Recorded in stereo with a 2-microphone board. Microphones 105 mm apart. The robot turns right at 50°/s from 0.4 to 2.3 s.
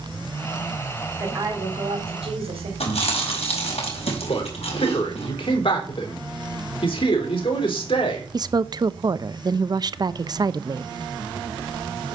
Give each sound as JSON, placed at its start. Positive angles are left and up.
{"t": 1.2, "sound": "a woman speaking", "azimuth_deg": -155, "distance_m": 3.5}
{"t": 2.8, "sound": "chewing", "side_deg": 80, "distance_m": 4.5}
{"t": 4.3, "sound": "a man speaking", "side_deg": 60, "distance_m": 3.5}
{"t": 8.3, "sound": "a woman speaking", "side_deg": -40, "distance_m": 0.5}